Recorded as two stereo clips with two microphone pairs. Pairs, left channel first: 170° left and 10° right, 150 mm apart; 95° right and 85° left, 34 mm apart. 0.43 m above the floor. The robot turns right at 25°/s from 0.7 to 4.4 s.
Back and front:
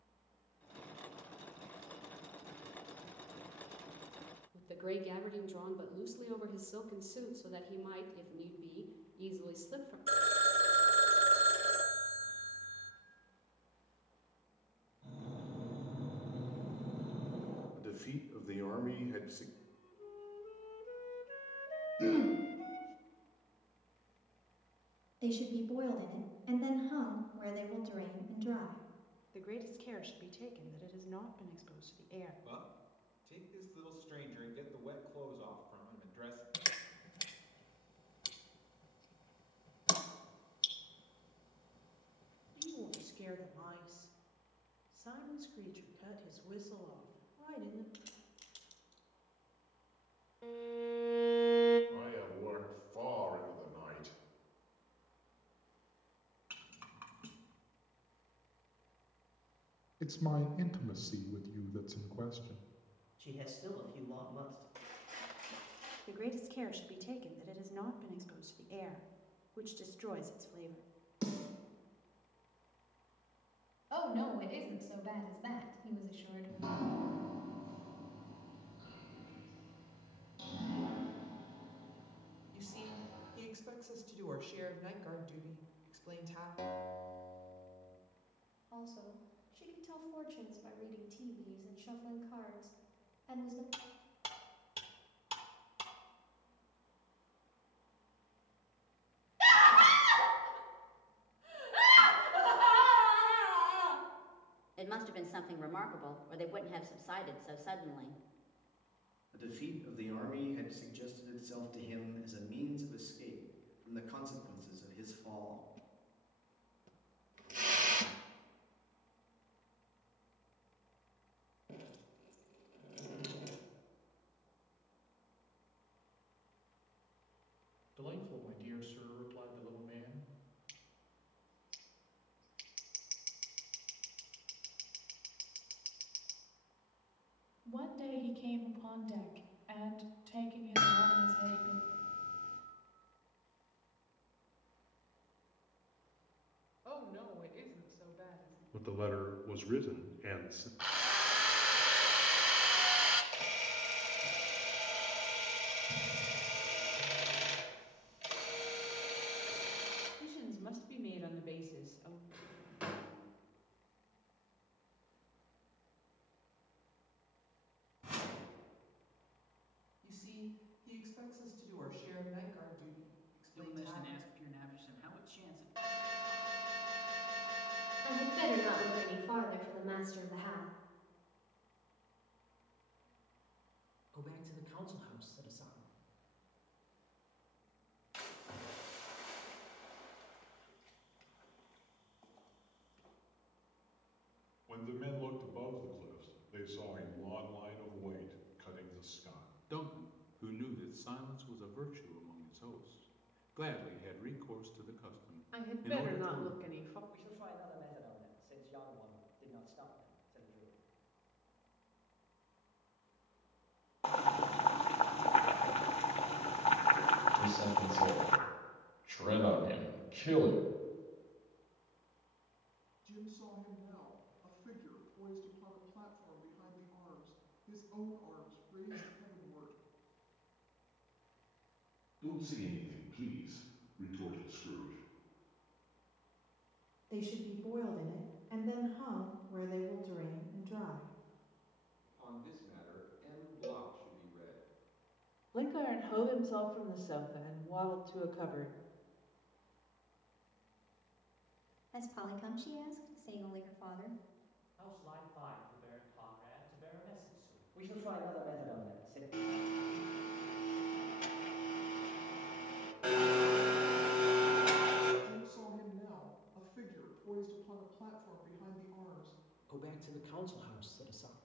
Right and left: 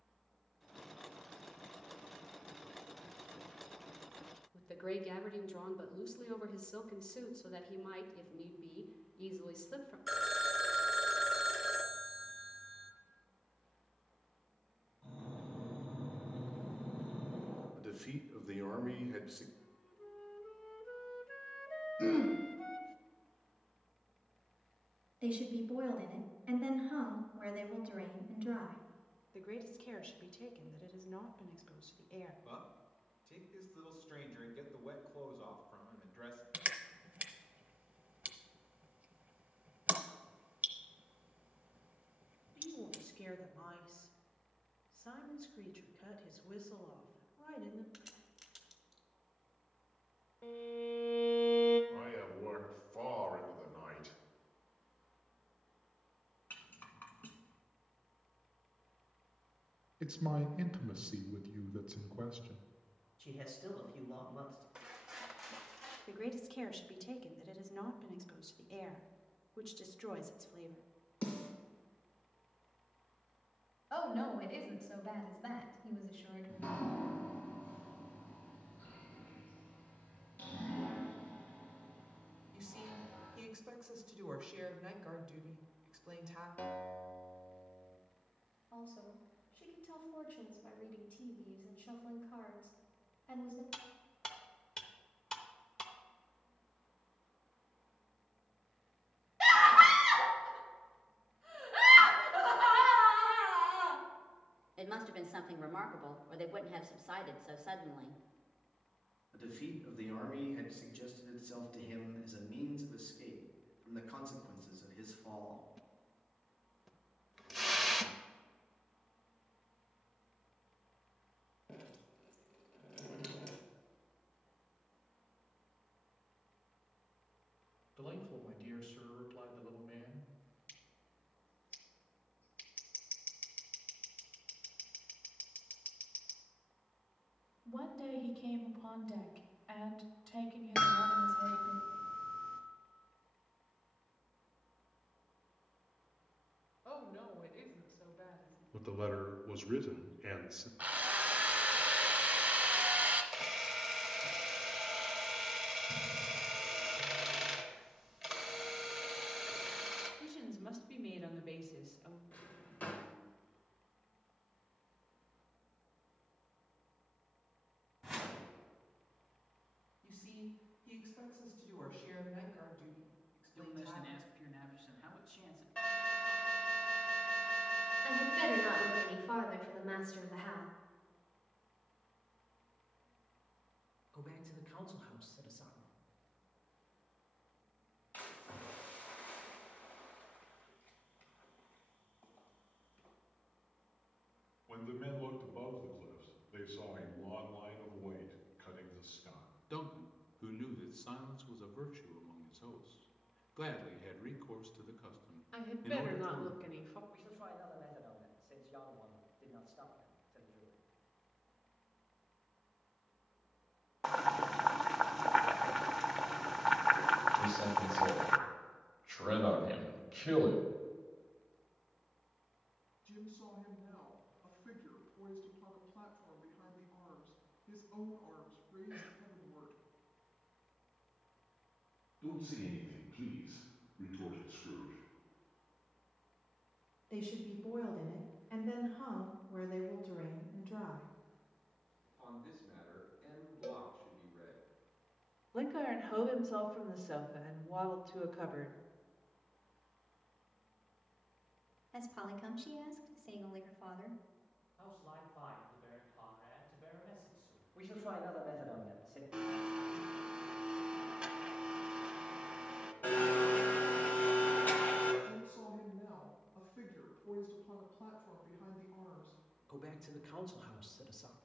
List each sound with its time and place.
4.5 s a woman speaking: 40° right, 1.0 m
10.1 s a phone ringing: straight ahead, 0.6 m
15.0 s breathing: 35° right, 3.5 m
17.8 s a man speaking: 160° left, 1.0 m
19.6 s a flute: 160° right, 0.7 m
22.0 s throat clearing: 45° right, 2.5 m
25.2 s a woman speaking: 40° left, 1.9 m
29.3 s a woman speaking: 120° right, 0.9 m
32.4 s a man speaking: 35° right, 1.7 m
36.5 s crushing: 115° left, 0.7 m
42.5 s a woman speaking: 50° right, 1.4 m
47.9 s a crack: 170° left, 1.4 m
50.4 s a violin: 110° right, 0.8 m
51.9 s a man speaking: 35° right, 1.7 m
56.5 s a rattle: 85° right, 1.1 m
60.0 s a man speaking: 130° left, 0.9 m
63.2 s a man speaking: 25° right, 1.6 m
64.8 s footsteps: 25° left, 1.6 m; by 66.0 s 20° right, 2 m
66.1 s a woman speaking: 45° right, 0.8 m
71.2 s a snare drum: 55° right, 3 m
73.9 s a woman speaking: 25° right, 3 m
76.5 s dripping: 65° right, 2.5 m
82.5 s a woman speaking: 15° left, 1.4 m
86.6 s a guitar: 120° right, 1.3 m
88.7 s a woman speaking: 100° right, 1.6 m
93.7 s cutlery clinking: 35° right, 0.8 m
99.4 s a scream: 5° left, 1.8 m
104.8 s a woman speaking: 100° left, 0.8 m
109.3 s a man speaking: 35° right, 3 m
115.8 s a splash: 10° right, 0.5 m
121.7 s dripping: 30° right, 1.9 m
128.0 s a man speaking: 30° right, 2 m
130.7 s scissors: 90° right, 0.8 m
137.7 s a woman speaking: 10° right, 2 m
140.8 s a chime: 35° right, 1.5 m
146.8 s a woman speaking: 85° right, 1.8 m
148.7 s a man speaking: 45° left, 0.8 m
150.8 s a drill: 70° left, 1.0 m
153.3 s a camera shutter: straight ahead, 1.3 m
160.2 s a woman speaking: 160° right, 1.2 m
162.3 s a drawer: 90° right, 0.8 m
168.0 s a whoosh: 5° right, 2.5 m
170.0 s a woman speaking: 75° right, 3 m
173.6 s a man speaking: 15° right, 2.5 m
175.8 s an alarm: 60° right, 2.5 m
178.0 s a woman speaking: 35° right, 1.6 m
184.1 s a man speaking: 35° right, 1.9 m
188.1 s a splash: 100° right, 2 m
194.7 s a man speaking: 90° right, 1.8 m
199.7 s a man speaking: 65° right, 0.8 m
205.5 s a woman speaking: 65° right, 1.1 m
207.1 s a man speaking: straight ahead, 2.0 m
214.0 s boiling: straight behind, 0.5 m
217.4 s a man speaking: 5° right, 2.5 m
223.1 s a woman speaking: 60° right, 3.5 m
228.9 s whispering: 30° left, 1.5 m
232.2 s a man speaking: 65° right, 4 m
237.1 s a woman speaking: 70° right, 1.2 m
242.0 s a man speaking: 35° right, 3 m
243.6 s a cowbell: 15° left, 1.0 m
245.5 s a woman speaking: 175° left, 1.1 m
251.9 s a woman speaking: 160° right, 1.2 m
254.8 s a man speaking: 90° right, 2.0 m
257.8 s a man speaking: 5° right, 2.0 m
259.3 s a blender: 150° left, 0.7 m
263.0 s a blender: 95° right, 1.5 m
265.2 s a woman speaking: 95° right, 3 m
269.7 s a man speaking: 170° right, 1.2 m